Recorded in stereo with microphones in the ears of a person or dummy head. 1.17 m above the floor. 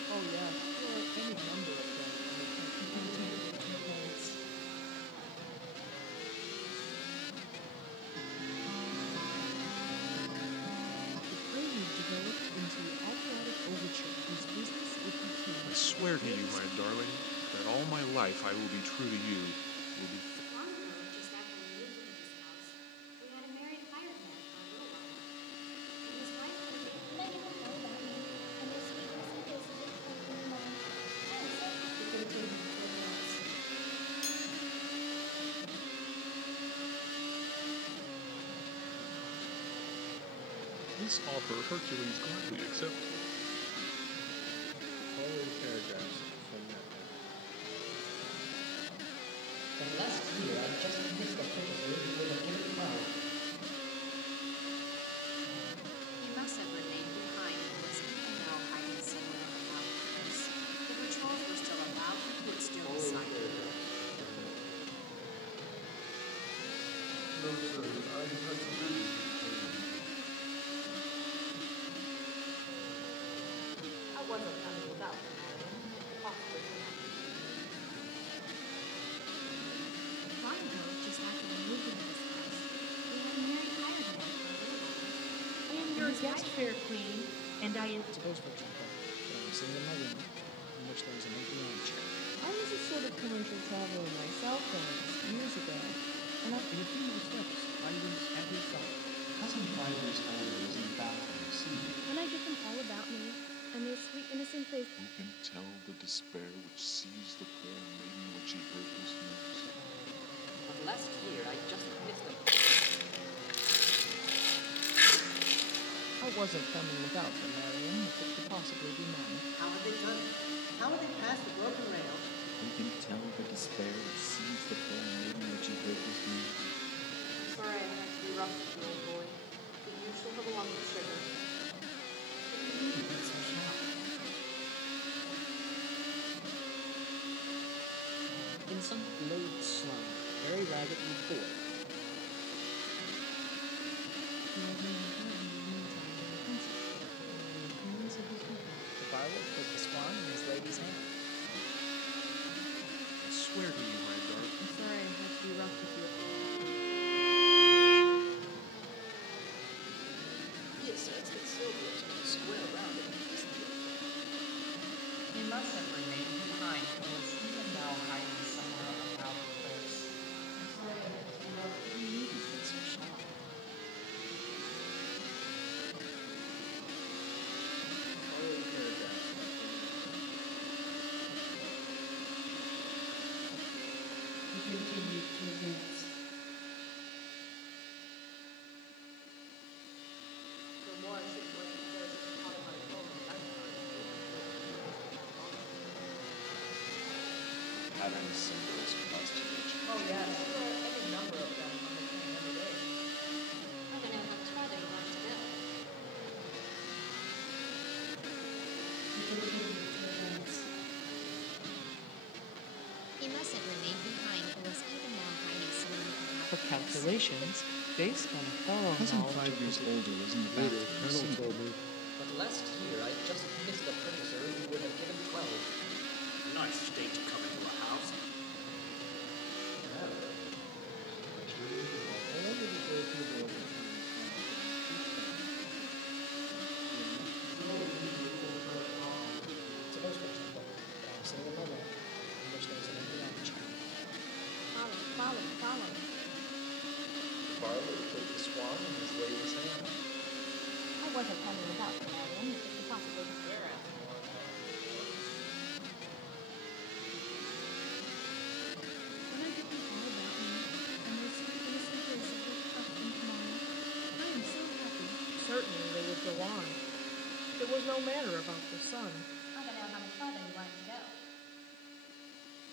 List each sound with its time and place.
0.1 s a woman speaking: 45° right (ahead or behind), 0.8 m
2.8 s a woman speaking: 75° left (ahead or behind), 5.5 m
8.2 s a guitar: 20° right (ahead or behind), 1.8 m
11.3 s a woman speaking: 50° right (ahead or behind), 0.7 m
15.7 s a man speaking: 80° left, 0.5 m
20.5 s a woman speaking: 85° right, 4.5 m
27.1 s a woman speaking: 35° left (ahead or behind), 7 m
32.0 s a woman speaking: 75° right (ahead or behind), 4.5 m
34.2 s a chime: 5° left (ahead or behind), 7.5 m
41.0 s a man speaking: 10° right (ahead or behind), 0.8 m
45.0 s a man speaking: 45° right (ahead or behind), 1.4 m
49.8 s a man speaking: 45° right (ahead or behind), 5 m
56.2 s a woman speaking: 70° left (ahead or behind), 2.5 m
62.7 s a man speaking: 30° left (ahead or behind), 4.5 m
67.3 s a man speaking: 5° left (ahead or behind), 6 m
74.2 s a woman speaking: 10° right (ahead or behind), 3.5 m
80.4 s a woman speaking: 75° right (ahead or behind), 2 m
85.7 s a woman speaking: centre (ahead or behind), 2.5 m
88.1 s a man speaking: 55° left (ahead or behind), 0.9 m
92.4 s a woman speaking: 30° right (ahead or behind), 1.1 m
96.7 s a man speaking: 40° left (ahead or behind), 1.4 m
99.3 s a man speaking: 25° right (ahead or behind), 7.5 m
102.1 s a woman speaking: 10° right (ahead or behind), 0.5 m
105.0 s a man speaking: centre (ahead or behind), 0.9 m
110.7 s a man speaking: 10° left (ahead or behind), 3.5 m
112.5 s crushing: 10° left (ahead or behind), 3 m
116.2 s a woman speaking: 25° right (ahead or behind), 0.6 m
119.6 s a man speaking: 60° left (ahead or behind), 3.5 m
122.6 s a man speaking: 40° left (ahead or behind), 1.3 m
127.4 s a woman speaking: 20° right (ahead or behind), 2.5 m
132.5 s a woman speaking: 60° left (ahead or behind), 6 m
138.7 s a man speaking: 35° right (ahead or behind), 1.2 m
144.6 s a woman speaking: 55° left (ahead or behind), 1.8 m
149.0 s a man speaking: 55° left (ahead or behind), 0.5 m
153.2 s a man speaking: 55° left (ahead or behind), 1.1 m
154.6 s a woman speaking: 50° left (ahead or behind), 0.6 m
156.2 s a violin: 15° left (ahead or behind), 7 m
160.8 s a man speaking: 25° left (ahead or behind), 3.5 m
165.3 s a woman speaking: 5° left (ahead or behind), 5.5 m
170.5 s a woman speaking: 80° right, 10 m
171.8 s a woman speaking: 30° right (ahead or behind), 2 m
178.2 s a man speaking: 65° left (ahead or behind), 2.5 m
184.5 s a woman speaking: 15° left (ahead or behind), 9 m
190.8 s a woman speaking: 20° left (ahead or behind), 3.5 m
197.7 s a man speaking: 45° left (ahead or behind), 3 m
199.9 s a woman speaking: 10° right (ahead or behind), 6 m
203.9 s a woman speaking: 45° right (ahead or behind), 4.5 m
209.2 s a woman speaking: 85° right, 6.5 m
213.2 s a woman speaking: 35° left (ahead or behind), 1.3 m
216.5 s a woman speaking: 35° left (ahead or behind), 0.8 m
218.9 s a man speaking: 60° right (ahead or behind), 0.9 m
220.5 s a man speaking: 25° left (ahead or behind), 0.8 m
222.2 s a man speaking: 20° right (ahead or behind), 3.5 m
226.4 s a man speaking: 85° left, 3 m
229.9 s a man speaking: 25° left (ahead or behind), 7 m
232.3 s a man speaking: 50° right (ahead or behind), 1.5 m
237.4 s a man speaking: 75° right (ahead or behind), 9 m
239.9 s a man speaking: 40° left (ahead or behind), 4.5 m
244.7 s a woman speaking: 25° right (ahead or behind), 0.6 m
247.5 s a man speaking: centre (ahead or behind), 4.5 m
251.0 s a woman speaking: 25° right (ahead or behind), 1.4 m
253.4 s a woman speaking: 40° right (ahead or behind), 4.5 m
259.3 s a woman speaking: 55° left (ahead or behind), 1.1 m
265.4 s a woman speaking: 10° right (ahead or behind), 1.2 m
269.6 s a woman speaking: 5° left (ahead or behind), 7.5 m